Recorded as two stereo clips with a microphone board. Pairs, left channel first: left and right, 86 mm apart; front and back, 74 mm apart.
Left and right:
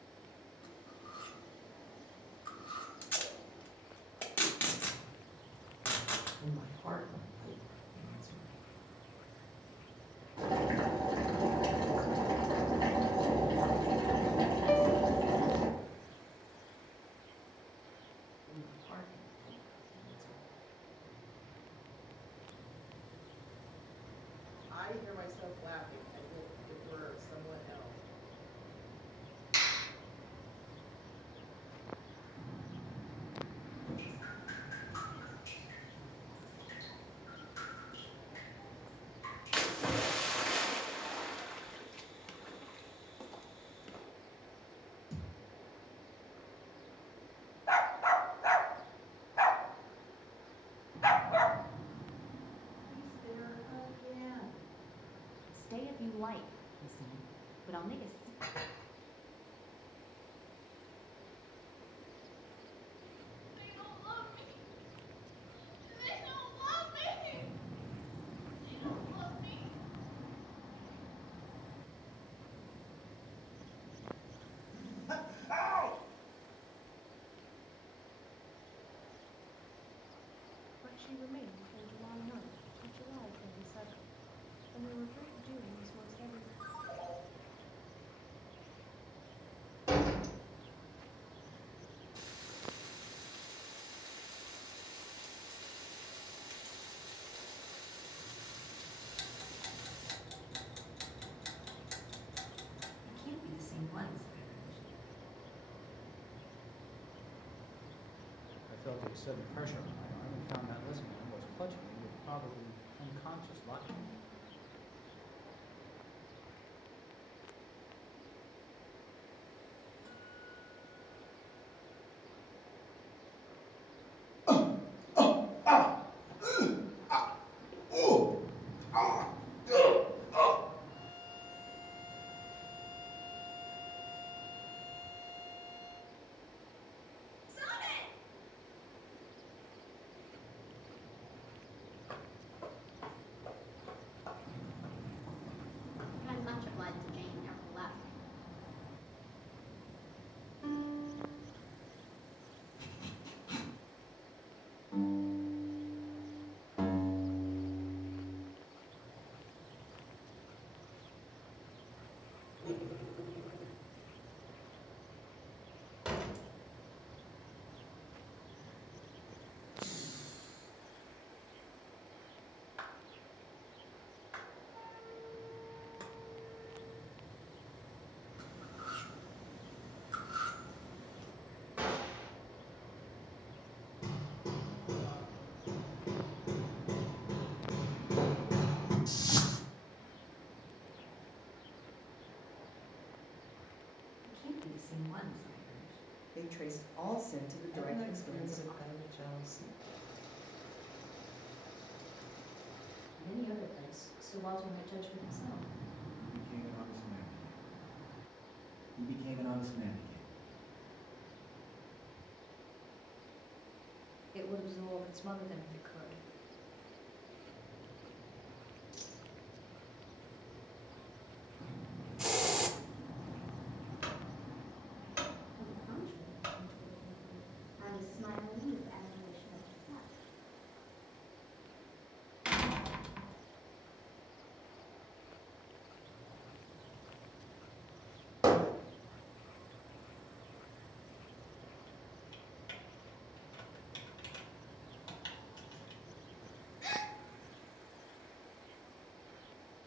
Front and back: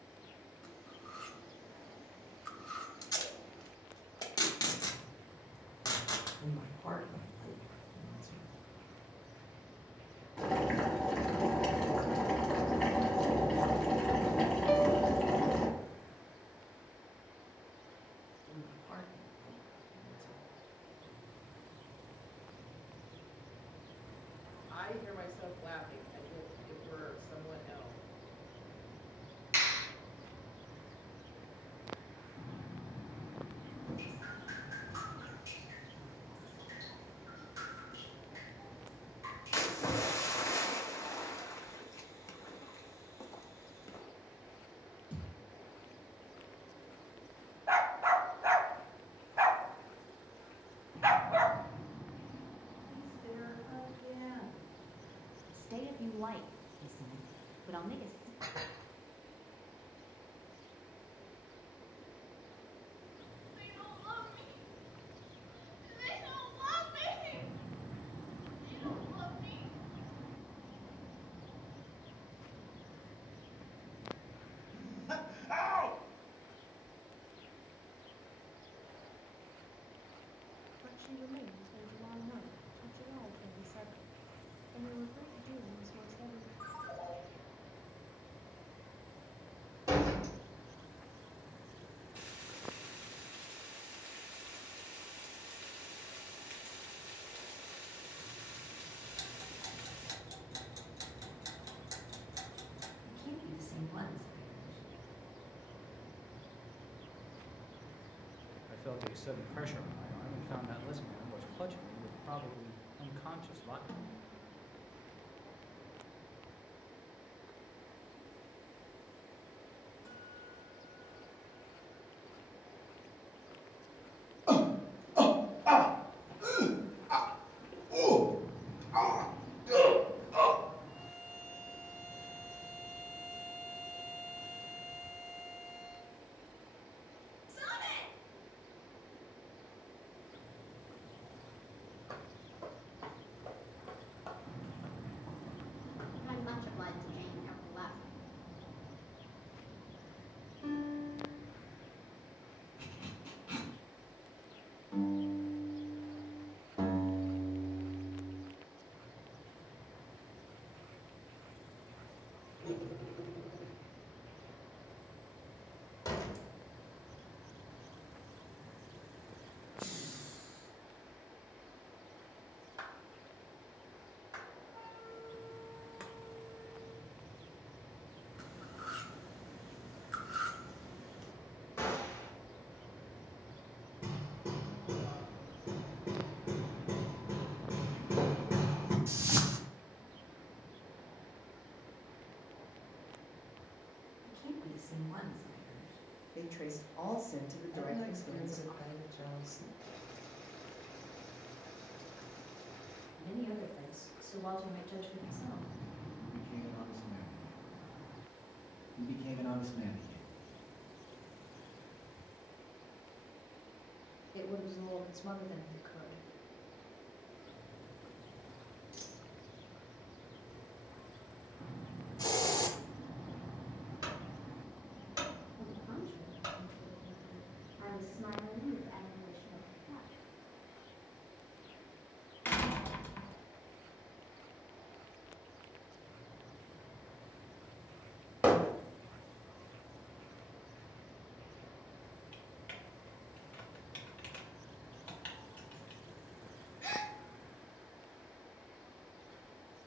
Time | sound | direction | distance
0.6 | cutlery clinking | 80° left | 0.8 m
3.0 | tape being pulled | 25° left | 0.9 m
6.4 | a woman speaking | 60° right | 0.9 m
10.4 | boiling | 85° right | 1.6 m
14.7 | a piano | 70° left | 0.5 m
18.5 | a woman speaking | 70° left | 0.9 m
24.7 | a woman speaking | 65° right | 0.9 m
29.5 | a clap | 125° right | 1.2 m
33.9 | dripping | 140° left | 0.8 m
39.5 | a splash | 10° left | 0.6 m
45.1 | a thud | 170° right | 0.7 m
47.7 | a dog barking | 135° left | 0.5 m
52.9 | a woman speaking | 160° right | 2.5 m
55.5 | a woman speaking | 140° left | 0.6 m
58.4 | dishes clattering | 150° left | 0.6 m
63.6 | crying | 115° left | 2 m
68.8 | a whoosh | 155° right | 2.5 m
74.7 | laughter | 80° left | 1.0 m
80.8 | a woman speaking | 160° left | 0.5 m
86.6 | a ringtone | 55° left | 0.7 m
89.9 | a door slam | 140° right | 2.0 m
92.2 | frying | 115° right | 1.6 m
99.2 | ticking | 175° left | 0.9 m
103.0 | a woman speaking | straight behind | 1.8 m
108.7 | a man speaking | 95° left | 0.6 m
113.9 | a snare drum | 30° left | 0.6 m
120.0 | a guitar | 145° right | 1.5 m
124.5 | a shout | 130° left | 1.1 m
130.9 | a violin | 110° left | 1.7 m
137.5 | a shout | 150° right | 2.5 m
142.1 | footsteps | 160° left | 1.7 m
146.2 | a woman speaking | 5° left | 1.0 m
150.6 | a guitar | straight behind | 1.8 m
152.8 | a zipper | 115° left | 1.4 m
154.9 | a guitar | 70° left | 1.0 m
156.8 | a guitar | 175° right | 1.5 m
162.6 | cutlery clinking | 35° left | 1.3 m
166.1 | a door slam | 10° right | 0.9 m
169.8 | laughter | 95° left | 1.4 m
172.8 | a clap | 155° right | 2.5 m
174.6 | a flute | 150° right | 2.5 m
176.0 | chopping | 100° right | 0.8 m
178.4 | cutlery clinking | 100° right | 2.5 m
181.8 | a gunshot | 30° right | 0.9 m
184.0 | hammering | 125° left | 1.1 m
189.1 | a whoosh | 125° left | 0.5 m
194.2 | a woman speaking | 150° right | 2.5 m
196.3 | a man speaking | 40° left | 0.8 m
197.7 | a woman speaking | 35° left | 1.1 m
199.8 | boiling | 75° left | 1.0 m
203.2 | a woman speaking | 65° left | 1.9 m
206.2 | a man speaking | 45° right | 0.7 m
209.0 | a man speaking | 55° right | 0.6 m
214.3 | a woman speaking | 10° right | 0.7 m
218.9 | a dropped coin | 120° left | 1.8 m
222.2 | a hiss | 5° right | 0.7 m
224.0 | a clunk | 150° right | 2.5 m
225.6 | a woman speaking | 145° right | 1.9 m
232.4 | a door slam | 25° right | 0.5 m
238.4 | hammering | 115° right | 0.9 m
242.3 | typing on a keyboard | 65° left | 1.1 m
246.8 | a gasp | 55° left | 1.9 m